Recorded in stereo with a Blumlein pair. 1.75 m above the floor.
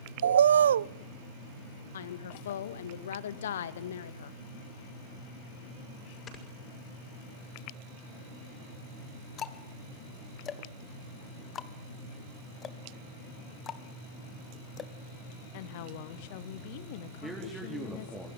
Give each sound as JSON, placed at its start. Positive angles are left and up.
{"t": 0.2, "sound": "a bird", "azimuth_deg": -65, "distance_m": 0.5}
{"t": 1.9, "sound": "a woman speaking", "azimuth_deg": 65, "distance_m": 1.7}
{"t": 6.3, "sound": "snoring", "azimuth_deg": 20, "distance_m": 7.0}
{"t": 9.4, "sound": "ticking", "azimuth_deg": 25, "distance_m": 1.7}
{"t": 15.5, "sound": "a woman speaking", "azimuth_deg": 50, "distance_m": 1.8}
{"t": 17.2, "sound": "a man speaking", "azimuth_deg": -10, "distance_m": 4.5}